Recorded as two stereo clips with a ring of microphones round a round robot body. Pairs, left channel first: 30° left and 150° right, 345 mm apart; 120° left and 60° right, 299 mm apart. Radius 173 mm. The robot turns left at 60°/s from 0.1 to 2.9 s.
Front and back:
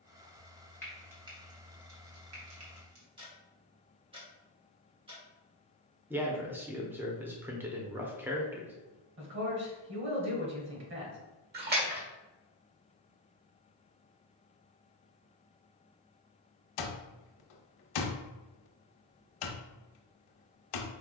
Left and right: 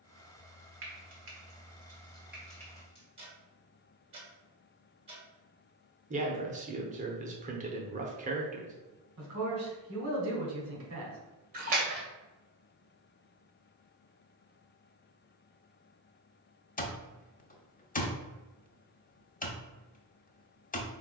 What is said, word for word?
The address you observe is printed in rough characters. Of course, you will do what you think best.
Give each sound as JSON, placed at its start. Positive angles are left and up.
{"t": 0.8, "sound": "frying", "azimuth_deg": -50, "distance_m": 1.7}
{"t": 3.2, "sound": "ticking", "azimuth_deg": -100, "distance_m": 1.4}
{"t": 6.1, "sound": "a man speaking", "azimuth_deg": -75, "distance_m": 0.8}
{"t": 9.2, "sound": "a man speaking", "azimuth_deg": -100, "distance_m": 1.7}
{"t": 11.5, "sound": "a splash", "azimuth_deg": -105, "distance_m": 1.6}
{"t": 16.8, "sound": "an alarm clock", "azimuth_deg": 55, "distance_m": 0.9}